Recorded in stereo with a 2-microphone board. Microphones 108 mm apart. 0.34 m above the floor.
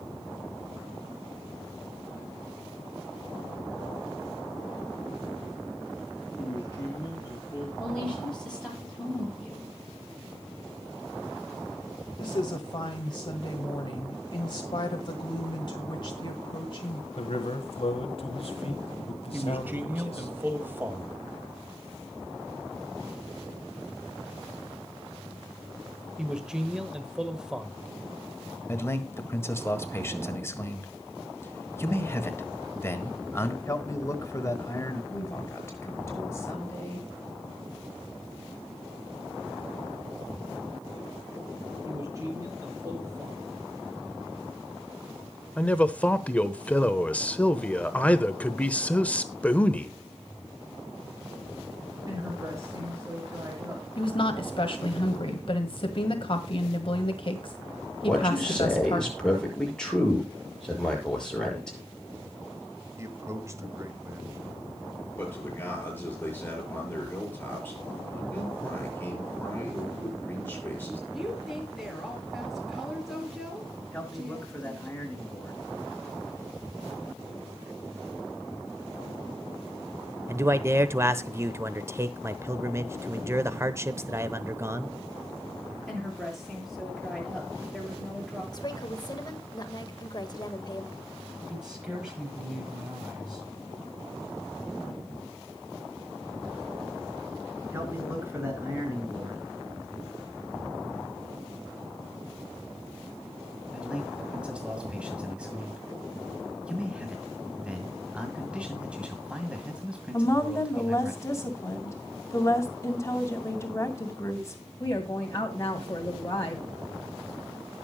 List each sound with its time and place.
6.4 s a man speaking: 25° left (ahead or behind), 3 m
7.8 s a woman speaking: 10° left (ahead or behind), 6.5 m
12.2 s a woman speaking: 40° left (ahead or behind), 1.5 m
17.2 s a man speaking: 60° left (ahead or behind), 1.6 m
19.3 s a man speaking: 20° right (ahead or behind), 1.9 m
26.2 s a man speaking: 5° right (ahead or behind), 1.3 m
28.7 s a man speaking: 20° left (ahead or behind), 1.6 m
33.7 s a man speaking: 30° left (ahead or behind), 1.9 m
35.1 s a woman speaking: 20° left (ahead or behind), 6.5 m
41.9 s a man speaking: 25° right (ahead or behind), 5 m
45.6 s a man speaking: 10° left (ahead or behind), 1.0 m
52.1 s a woman speaking: 30° right (ahead or behind), 4.5 m
54.0 s a woman speaking: 50° left (ahead or behind), 1.5 m
58.0 s a man speaking: 5° left (ahead or behind), 6.5 m
63.0 s a man speaking: 25° right (ahead or behind), 1.7 m
65.2 s a man speaking: 15° left (ahead or behind), 6 m
71.1 s a woman speaking: centre (ahead or behind), 5 m
73.9 s a man speaking: 15° left (ahead or behind), 5 m
80.3 s a man speaking: 25° right (ahead or behind), 0.9 m
85.9 s a woman speaking: centre (ahead or behind), 7 m
88.5 s a woman speaking: 40° left (ahead or behind), 1.4 m
91.4 s a man speaking: 10° right (ahead or behind), 9 m
97.7 s a man speaking: 20° right (ahead or behind), 6 m
103.7 s a man speaking: 10° right (ahead or behind), 2.5 m
110.1 s a woman speaking: 25° left (ahead or behind), 2.5 m
114.8 s a woman speaking: 25° left (ahead or behind), 2.5 m